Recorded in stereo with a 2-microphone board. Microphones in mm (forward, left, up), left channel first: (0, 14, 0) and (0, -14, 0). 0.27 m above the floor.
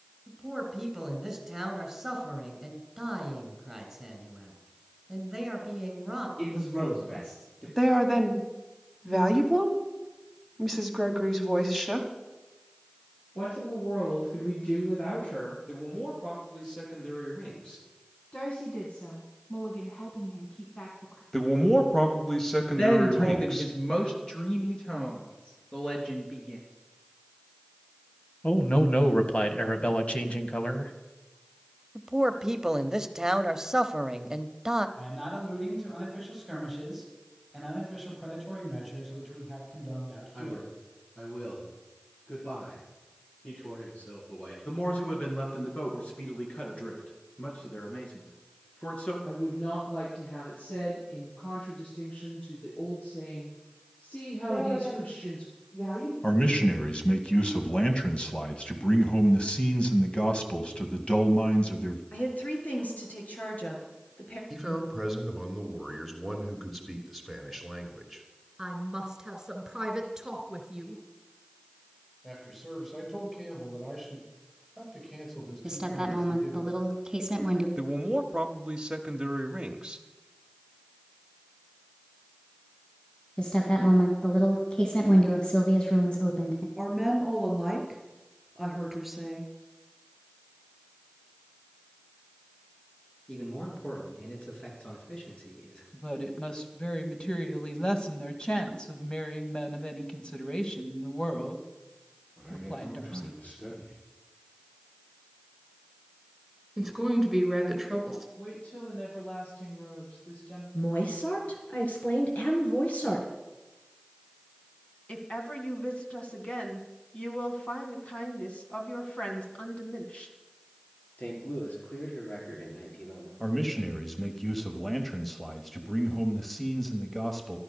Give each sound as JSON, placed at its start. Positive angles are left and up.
{"t": 0.3, "sound": "a man speaking", "side_deg": 5, "distance_m": 3.5}
{"t": 6.4, "sound": "a man speaking", "side_deg": 30, "distance_m": 6.5}
{"t": 7.8, "sound": "a woman speaking", "side_deg": 5, "distance_m": 2.0}
{"t": 13.3, "sound": "a woman speaking", "side_deg": 70, "distance_m": 5.5}
{"t": 15.7, "sound": "a man speaking", "side_deg": 40, "distance_m": 6.5}
{"t": 18.3, "sound": "a woman speaking", "side_deg": 55, "distance_m": 2.5}
{"t": 21.3, "sound": "a man speaking", "side_deg": 15, "distance_m": 1.5}
{"t": 22.8, "sound": "a woman speaking", "side_deg": 35, "distance_m": 3.5}
{"t": 28.4, "sound": "a man speaking", "side_deg": 45, "distance_m": 1.4}
{"t": 31.9, "sound": "a man speaking", "side_deg": -20, "distance_m": 0.9}
{"t": 35.0, "sound": "a man speaking", "side_deg": 15, "distance_m": 8.0}
{"t": 40.3, "sound": "a man speaking", "side_deg": 75, "distance_m": 10.0}
{"t": 44.6, "sound": "a man speaking", "side_deg": 55, "distance_m": 4.0}
{"t": 49.2, "sound": "a woman speaking", "side_deg": 80, "distance_m": 6.5}
{"t": 54.5, "sound": "a woman speaking", "side_deg": 20, "distance_m": 5.5}
{"t": 56.2, "sound": "a man speaking", "side_deg": 40, "distance_m": 1.7}
{"t": 62.1, "sound": "a woman speaking", "side_deg": 70, "distance_m": 4.5}
{"t": 64.5, "sound": "a man speaking", "side_deg": 0, "distance_m": 2.5}
{"t": 68.6, "sound": "a woman speaking", "side_deg": -25, "distance_m": 3.0}
{"t": 72.2, "sound": "a man speaking", "side_deg": 15, "distance_m": 7.0}
{"t": 75.6, "sound": "a woman speaking", "side_deg": -20, "distance_m": 2.5}
{"t": 77.8, "sound": "a man speaking", "side_deg": -20, "distance_m": 0.9}
{"t": 83.4, "sound": "a woman speaking", "side_deg": 40, "distance_m": 2.0}
{"t": 86.8, "sound": "a woman speaking", "side_deg": 0, "distance_m": 5.5}
{"t": 93.3, "sound": "a man speaking", "side_deg": 45, "distance_m": 4.5}
{"t": 95.9, "sound": "a woman speaking", "side_deg": 25, "distance_m": 1.8}
{"t": 102.4, "sound": "a man speaking", "side_deg": 85, "distance_m": 9.5}
{"t": 106.8, "sound": "a woman speaking", "side_deg": 5, "distance_m": 3.5}
{"t": 108.4, "sound": "a woman speaking", "side_deg": 60, "distance_m": 9.5}
{"t": 110.7, "sound": "a woman speaking", "side_deg": 65, "distance_m": 4.5}
{"t": 115.1, "sound": "a woman speaking", "side_deg": 45, "distance_m": 2.5}
{"t": 121.2, "sound": "a man speaking", "side_deg": 60, "distance_m": 5.0}
{"t": 123.4, "sound": "a man speaking", "side_deg": 0, "distance_m": 1.3}